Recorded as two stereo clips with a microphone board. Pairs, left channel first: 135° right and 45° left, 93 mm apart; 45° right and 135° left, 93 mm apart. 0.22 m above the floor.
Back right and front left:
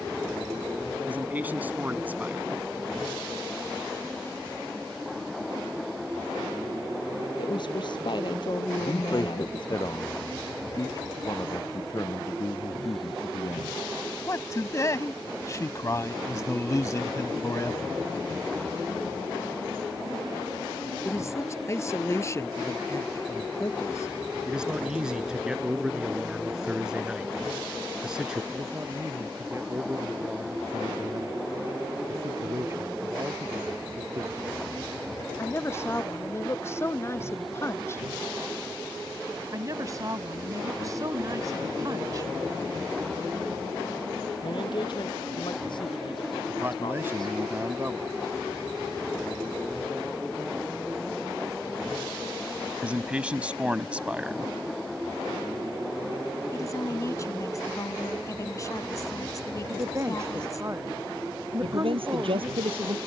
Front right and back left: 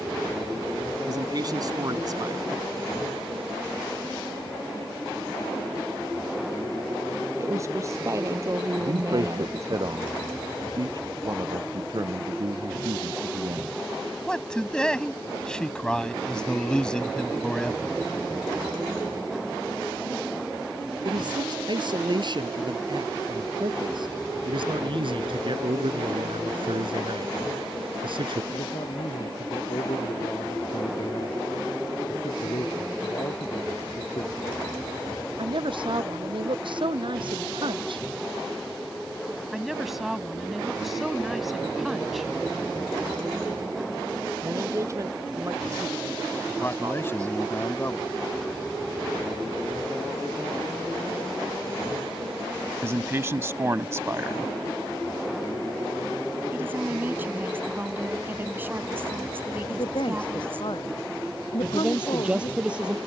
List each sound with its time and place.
1.1 s a man speaking: 110° left
7.4 s a woman speaking: 170° right
8.8 s a man speaking: 175° left
14.3 s a man speaking: 120° right
21.1 s a man speaking: 165° left
24.5 s a man speaking: 125° left
28.5 s a man speaking: 20° right
35.4 s a woman speaking: 160° left
39.5 s a woman speaking: 50° left
44.4 s a man speaking: 170° right
46.5 s a man speaking: straight ahead
52.8 s a man speaking: 110° left
56.5 s a woman speaking: 165° right
59.7 s a woman speaking: 15° right
61.6 s a man speaking: 55° left